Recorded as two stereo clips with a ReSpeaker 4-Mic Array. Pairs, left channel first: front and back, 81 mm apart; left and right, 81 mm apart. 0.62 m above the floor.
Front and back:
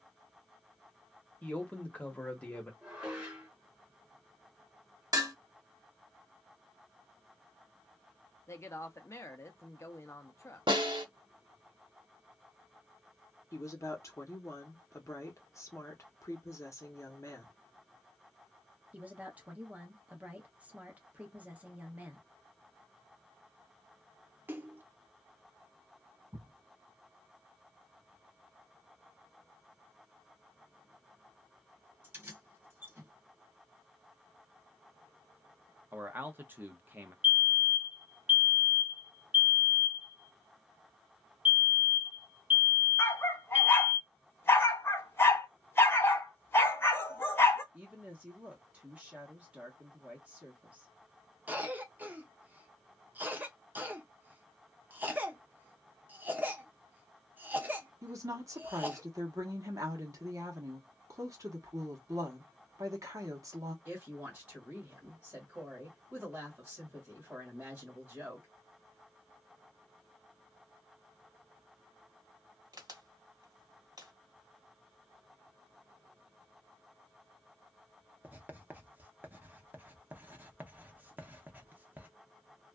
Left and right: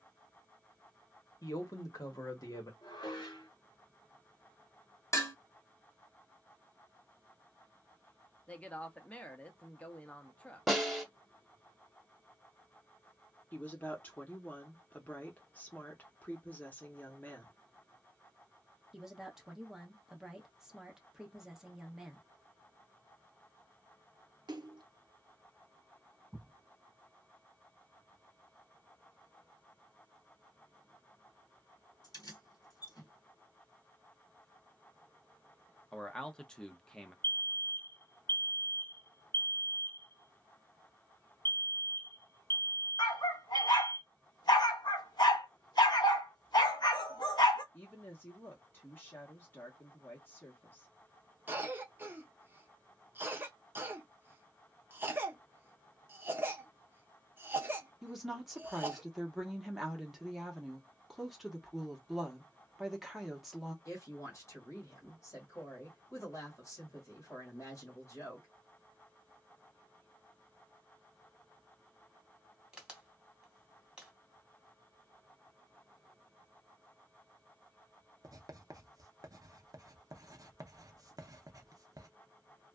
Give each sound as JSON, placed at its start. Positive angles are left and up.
{"t": 1.4, "sound": "a man speaking", "azimuth_deg": 70, "distance_m": 1.0}
{"t": 2.8, "sound": "dishes clattering", "azimuth_deg": 105, "distance_m": 1.0}
{"t": 5.1, "sound": "dishes clattering", "azimuth_deg": 140, "distance_m": 1.1}
{"t": 8.5, "sound": "a woman speaking", "azimuth_deg": 25, "distance_m": 0.7}
{"t": 10.7, "sound": "a snare drum", "azimuth_deg": 180, "distance_m": 1.0}
{"t": 13.5, "sound": "a woman speaking", "azimuth_deg": 30, "distance_m": 1.0}
{"t": 18.9, "sound": "a woman speaking", "azimuth_deg": -165, "distance_m": 0.8}
{"t": 24.5, "sound": "a splash", "azimuth_deg": -115, "distance_m": 0.6}
{"t": 26.3, "sound": "a thud", "azimuth_deg": -160, "distance_m": 1.3}
{"t": 32.0, "sound": "keys jangling", "azimuth_deg": 120, "distance_m": 1.4}
{"t": 35.9, "sound": "a man speaking", "azimuth_deg": 160, "distance_m": 0.6}
{"t": 37.2, "sound": "a fire alarm", "azimuth_deg": 120, "distance_m": 2.0}
{"t": 43.0, "sound": "a dog barking", "azimuth_deg": 60, "distance_m": 0.7}
{"t": 47.7, "sound": "a woman speaking", "azimuth_deg": 125, "distance_m": 1.1}
{"t": 51.5, "sound": "a cough", "azimuth_deg": -130, "distance_m": 0.8}
{"t": 58.0, "sound": "a woman speaking", "azimuth_deg": -175, "distance_m": 1.0}
{"t": 63.9, "sound": "a woman speaking", "azimuth_deg": 115, "distance_m": 1.5}
{"t": 72.7, "sound": "a crack", "azimuth_deg": -165, "distance_m": 1.4}
{"t": 78.2, "sound": "writing", "azimuth_deg": -115, "distance_m": 0.6}